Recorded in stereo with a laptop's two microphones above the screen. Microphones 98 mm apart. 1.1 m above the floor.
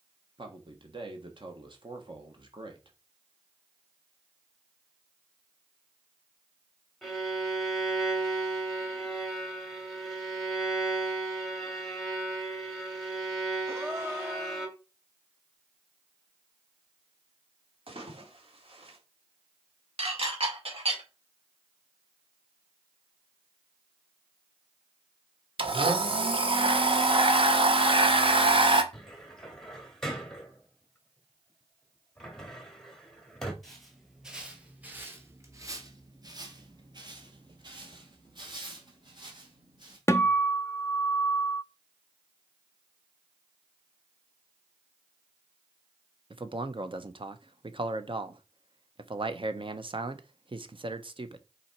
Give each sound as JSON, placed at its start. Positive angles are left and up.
{"t": 0.4, "sound": "a man speaking", "side_deg": -50, "distance_m": 1.3}
{"t": 7.0, "sound": "a violin", "side_deg": 0, "distance_m": 1.3}
{"t": 13.7, "sound": "a gasp", "side_deg": -25, "distance_m": 1.0}
{"t": 17.9, "sound": "a splash", "side_deg": -65, "distance_m": 1.9}
{"t": 20.0, "sound": "dishes clattering", "side_deg": -65, "distance_m": 2.0}
{"t": 25.6, "sound": "a blender", "side_deg": -60, "distance_m": 0.9}
{"t": 28.9, "sound": "a cupboard door", "side_deg": 5, "distance_m": 1.7}
{"t": 33.6, "sound": "footsteps", "side_deg": 5, "distance_m": 1.5}
{"t": 40.1, "sound": "a guitar", "side_deg": 25, "distance_m": 0.5}
{"t": 46.3, "sound": "a man speaking", "side_deg": -55, "distance_m": 0.7}